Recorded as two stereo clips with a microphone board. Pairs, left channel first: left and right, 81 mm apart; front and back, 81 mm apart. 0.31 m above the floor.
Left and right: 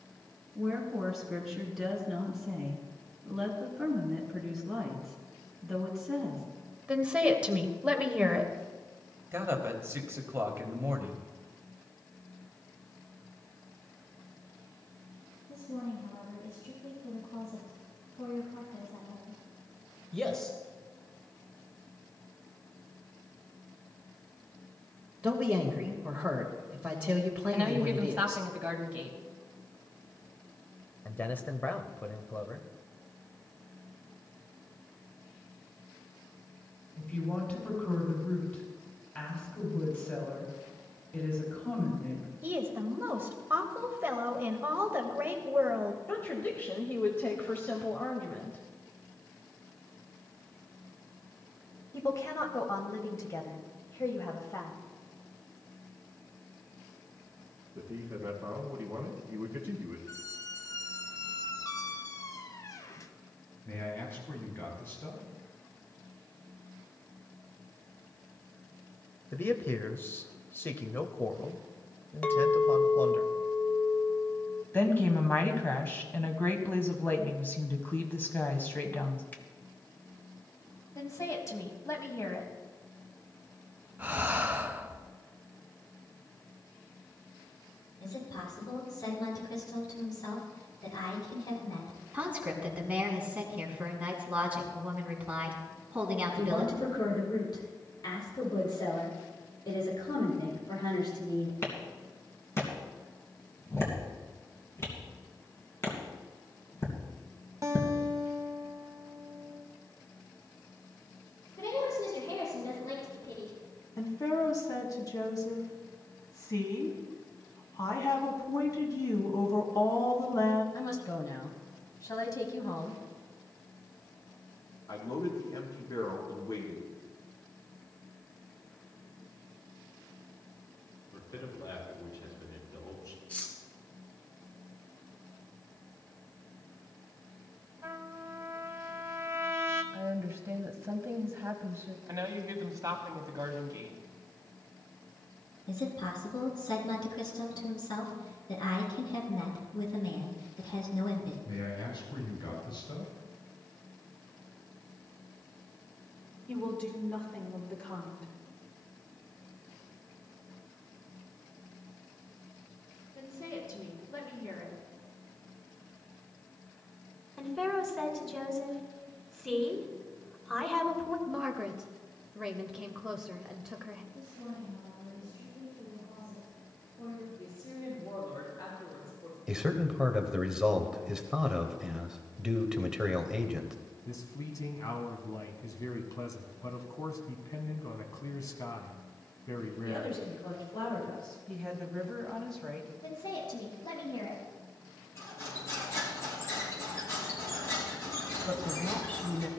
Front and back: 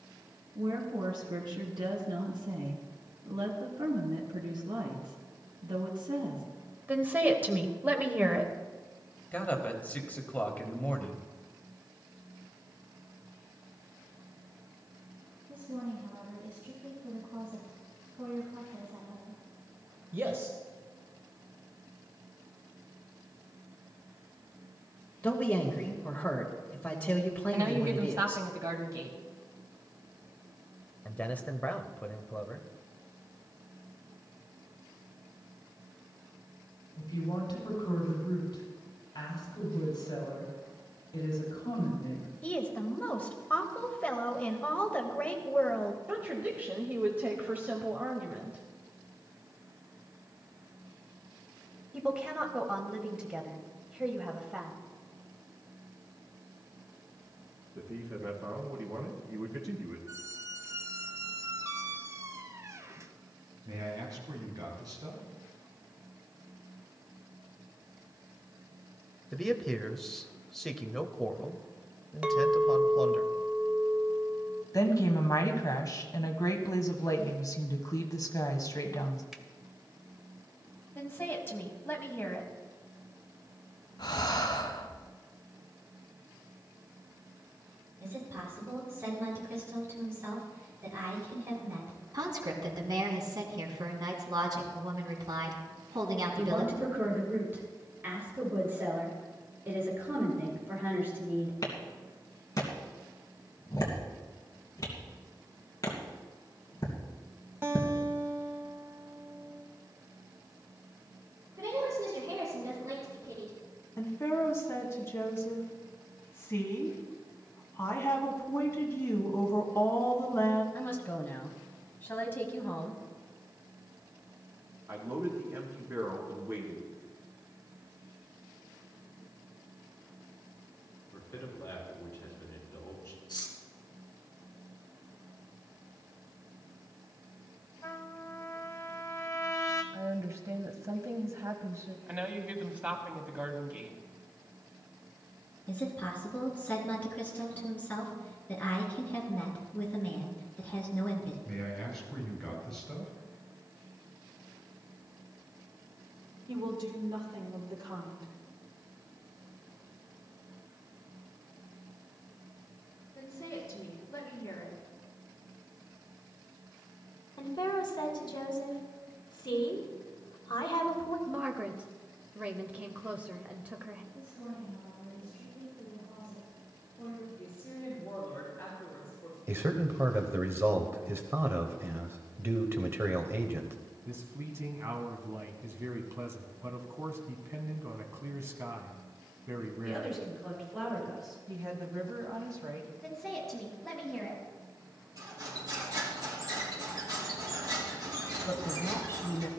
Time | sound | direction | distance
0.6 | a woman speaking | straight behind | 3.5 m
6.9 | a woman speaking | 145° right | 1.2 m
9.3 | a man speaking | 55° right | 1.5 m
15.5 | a woman speaking | 120° left | 2.5 m
20.1 | a man speaking | 165° left | 1.6 m
25.2 | a man speaking | 45° right | 1.5 m
27.5 | a woman speaking | 150° right | 2 m
31.1 | a man speaking | 50° left | 0.9 m
37.0 | a woman speaking | 25° left | 6.5 m
42.4 | a woman speaking | 55° right | 1.1 m
46.1 | a woman speaking | 135° left | 1.2 m
51.9 | a woman speaking | 110° left | 1.6 m
57.8 | a man speaking | 150° right | 2 m
60.1 | a squeak | 130° left | 0.7 m
63.6 | a man speaking | 150° left | 6 m
69.3 | a man speaking | 85° left | 1.0 m
72.2 | a clink | 130° left | 0.6 m
74.7 | a woman speaking | 30° left | 1.6 m
79.3 | a finger snap | 105° left | 1.1 m
81.0 | a woman speaking | 55° left | 2 m
84.0 | breathing | 25° right | 1.0 m
88.0 | a woman speaking | 120° left | 6.5 m
92.1 | a woman speaking | 160° right | 3 m
96.2 | a woman speaking | 115° left | 6 m
101.6 | a clap | 35° left | 2.5 m
107.6 | a guitar | 125° right | 1.0 m
111.6 | a woman speaking | 135° left | 7 m
114.0 | a woman speaking | 55° left | 2.5 m
120.7 | a woman speaking | 60° left | 2 m
124.9 | a man speaking | 120° left | 4 m
131.1 | a man speaking | 55° left | 4.5 m
133.3 | cutlery clinking | 20° left | 2 m
137.8 | a trumpet | 40° right | 1.0 m
139.9 | a woman speaking | 140° right | 1.4 m
142.1 | a woman speaking | 115° right | 1.9 m
145.7 | a woman speaking | 70° left | 3.5 m
151.4 | a man speaking | 85° left | 7 m
156.5 | a woman speaking | 160° left | 5.5 m
163.1 | a woman speaking | 50° left | 4.5 m
167.4 | a woman speaking | 5° left | 2.5 m
171.3 | a woman speaking | 155° right | 0.8 m
174.1 | a woman speaking | 70° left | 7 m
177.4 | a woman speaking | 55° left | 4.5 m
179.5 | a man speaking | 165° right | 1.1 m
184.1 | a man speaking | 130° left | 1.9 m
189.8 | a woman speaking | 90° left | 7.5 m
191.5 | a woman speaking | 170° left | 2 m
193.0 | a woman speaking | 85° left | 5 m
195.2 | cutlery clinking | 145° left | 5.5 m
198.5 | a woman speaking | 30° left | 1.4 m